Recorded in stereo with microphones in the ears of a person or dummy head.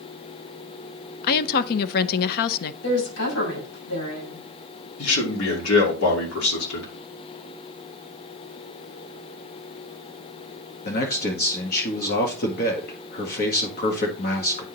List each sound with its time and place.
1.2 s a woman speaking: 50° left (ahead or behind), 0.6 m
2.8 s a woman speaking: 80° left, 6.5 m
5.0 s a man speaking: 70° left (ahead or behind), 2.5 m
10.8 s a man speaking: 50° left (ahead or behind), 1.8 m